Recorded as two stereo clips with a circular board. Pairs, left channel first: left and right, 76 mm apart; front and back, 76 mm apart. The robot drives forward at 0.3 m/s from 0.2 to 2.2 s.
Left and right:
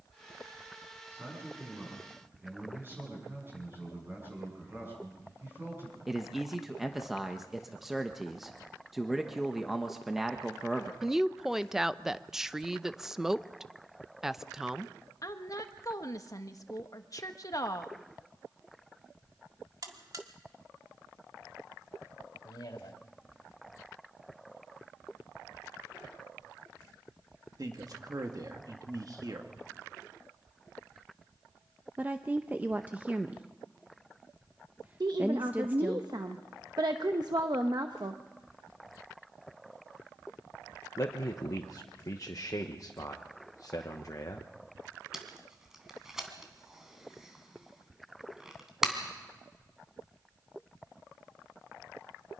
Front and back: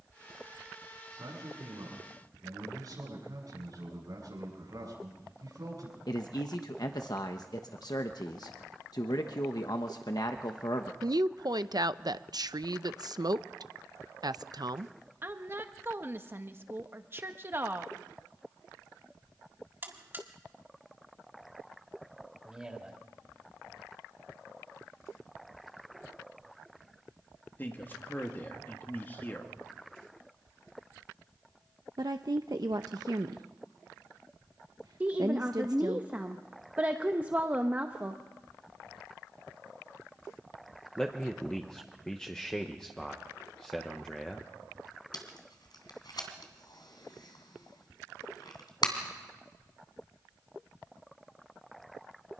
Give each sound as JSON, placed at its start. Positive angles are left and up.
{"t": 1.1, "sound": "a man speaking", "azimuth_deg": -145, "distance_m": 8.0}
{"t": 6.1, "sound": "a man speaking", "azimuth_deg": -5, "distance_m": 1.0}
{"t": 11.0, "sound": "a woman speaking", "azimuth_deg": -175, "distance_m": 0.6}
{"t": 15.2, "sound": "a woman speaking", "azimuth_deg": 125, "distance_m": 1.4}
{"t": 19.8, "sound": "a buzzer", "azimuth_deg": -120, "distance_m": 1.8}
{"t": 22.4, "sound": "a man speaking", "azimuth_deg": 100, "distance_m": 2.5}
{"t": 27.6, "sound": "a man speaking", "azimuth_deg": -60, "distance_m": 1.8}
{"t": 32.0, "sound": "a woman speaking", "azimuth_deg": -155, "distance_m": 0.6}
{"t": 35.0, "sound": "a woman speaking", "azimuth_deg": -115, "distance_m": 0.8}
{"t": 41.0, "sound": "a man speaking", "azimuth_deg": 80, "distance_m": 1.1}
{"t": 45.1, "sound": "tape being pulled", "azimuth_deg": -5, "distance_m": 3.0}